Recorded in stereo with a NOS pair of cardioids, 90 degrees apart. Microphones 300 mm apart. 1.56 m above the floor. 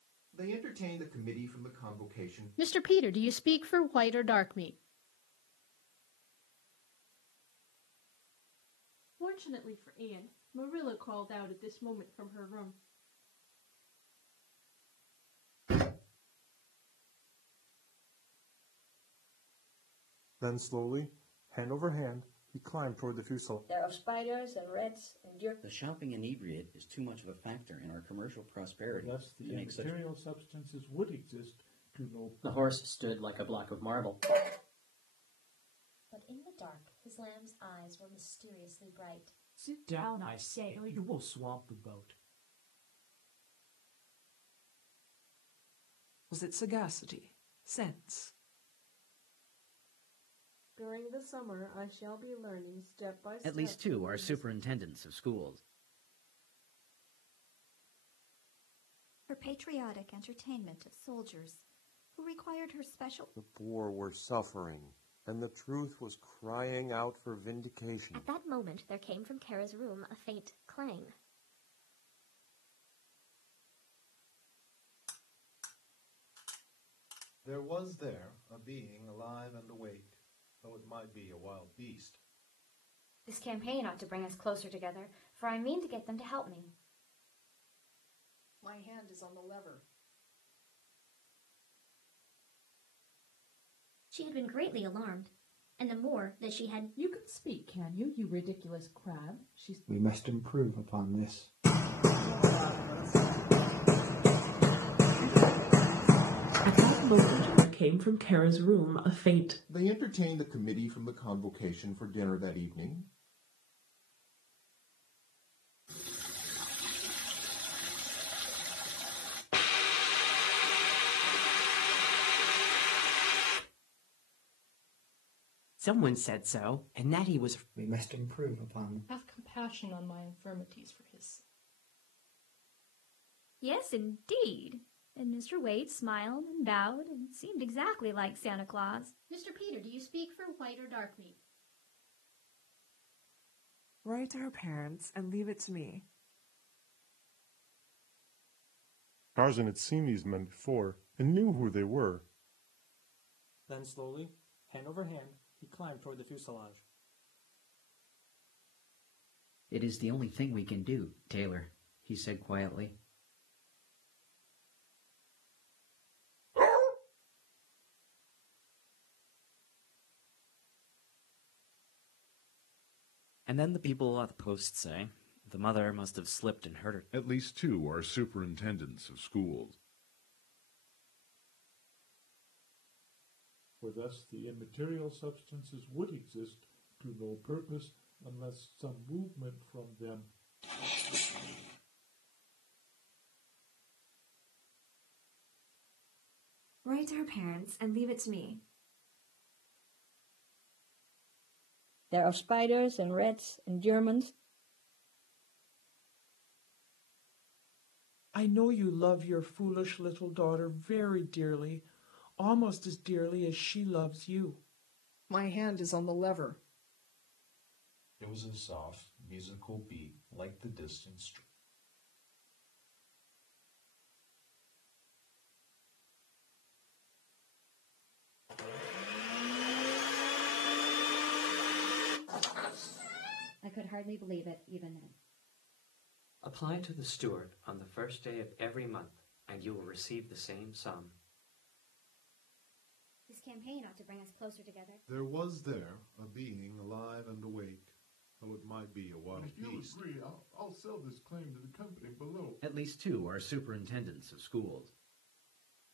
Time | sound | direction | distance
0.3 | a man speaking | 65° right | 3 m
2.6 | a woman speaking | 45° left | 0.5 m
9.2 | a woman speaking | 50° left | 1.6 m
15.7 | a door slam | 45° right | 2.5 m
20.4 | a man speaking | 10° right | 0.9 m
23.7 | a woman speaking | 15° left | 3.5 m
25.6 | a man speaking | 25° right | 1.5 m
28.9 | a man speaking | 25° left | 2 m
32.4 | a man speaking | 15° right | 2.5 m
34.2 | dishes clattering | 30° right | 2 m
36.1 | a woman speaking | 15° left | 3.5 m
39.6 | a woman speaking | 65° right | 1.2 m
46.3 | a woman speaking | 60° left | 0.9 m
50.8 | a woman speaking | 10° right | 2.5 m
53.4 | a man speaking | 45° right | 0.6 m
59.3 | a woman speaking | 60° left | 1.1 m
63.4 | a man speaking | 10° left | 0.7 m
68.1 | a woman speaking | 60° right | 0.9 m
75.1 | cutlery clinking | 10° left | 2.5 m
77.5 | a man speaking | 10° left | 3.5 m
83.3 | a woman speaking | 5° left | 3 m
88.6 | a woman speaking | 20° left | 3.5 m
94.1 | a woman speaking | 60° right | 1.6 m
97.0 | a woman speaking | 10° left | 2 m
99.9 | a man speaking | 20° right | 1.2 m
101.7 | hammering | 10° left | 0.8 m
106.7 | a woman speaking | 45° right | 1.6 m
109.7 | a man speaking | 15° left | 1.3 m
115.9 | a running tap | 5° right | 2 m
119.5 | a hiss | 70° left | 1.8 m
125.8 | a woman speaking | 55° left | 0.8 m
127.8 | a man speaking | 30° right | 2.5 m
129.1 | a woman speaking | 25° left | 3 m
133.6 | a woman speaking | 50° left | 0.9 m
139.3 | a woman speaking | 50° right | 2.5 m
144.1 | a woman speaking | 5° left | 0.7 m
149.4 | a man speaking | 30° right | 0.5 m
153.7 | a man speaking | 15° left | 1.4 m
159.7 | a man speaking | 40° left | 1.1 m
166.6 | a dog barking | 65° right | 3 m
173.5 | a man speaking | 60° left | 0.6 m
177.1 | a man speaking | 35° left | 0.6 m
183.8 | a man speaking | 15° right | 1.8 m
190.6 | a sneeze | 20° left | 3.5 m
196.8 | a woman speaking | 60° right | 1.9 m
202.1 | a woman speaking | 20° right | 0.8 m
208.3 | a woman speaking | 65° left | 1.0 m
215.3 | a woman speaking | 30° left | 1.1 m
218.2 | a man speaking | 20° left | 3.5 m
228.5 | a blender | 45° left | 1.5 m
232.3 | a squeak | 60° left | 1.6 m
233.6 | a woman speaking | 25° right | 1.4 m
236.4 | a man speaking | 65° left | 2 m
243.3 | a woman speaking | 25° right | 2.5 m
245.1 | a man speaking | 60° right | 1.9 m
249.3 | a man speaking | 65° left | 2.5 m
252.6 | a man speaking | 55° right | 1.5 m